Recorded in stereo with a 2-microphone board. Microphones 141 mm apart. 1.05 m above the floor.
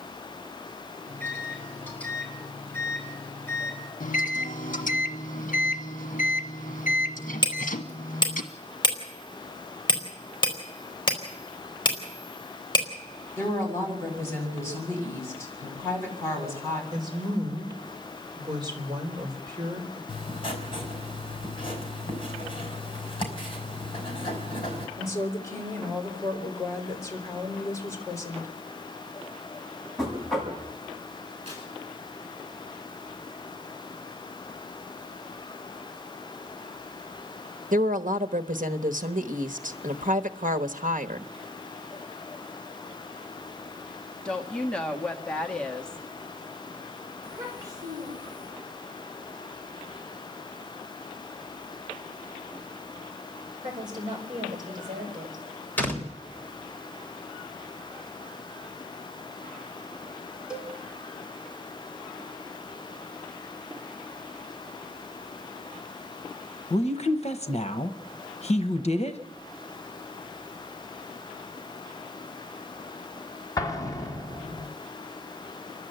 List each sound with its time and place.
1.1 s a microwave: 10° left (ahead or behind), 5 m
4.0 s a microwave: 70° left (ahead or behind), 1.3 m
7.4 s hammering: 35° left (ahead or behind), 4 m
13.4 s a woman speaking: 20° left (ahead or behind), 6.5 m
16.9 s a woman speaking: 30° right (ahead or behind), 4 m
20.1 s writing: 40° left (ahead or behind), 4 m
25.0 s a woman speaking: 20° left (ahead or behind), 3.5 m
30.0 s knocking: centre (ahead or behind), 8.5 m
31.4 s tearing paper: 35° right (ahead or behind), 10 m
37.7 s a woman speaking: 70° right (ahead or behind), 1.1 m
44.2 s a woman speaking: 5° left (ahead or behind), 1.6 m
47.2 s a child speaking: 25° right (ahead or behind), 8.5 m
53.6 s a woman speaking: 30° right (ahead or behind), 6.5 m
55.8 s a door slam: 15° left (ahead or behind), 3.5 m
60.5 s a cowbell: 5° right (ahead or behind), 3 m
66.7 s a woman speaking: 50° left (ahead or behind), 1.1 m
73.6 s an explosion: 25° left (ahead or behind), 1.3 m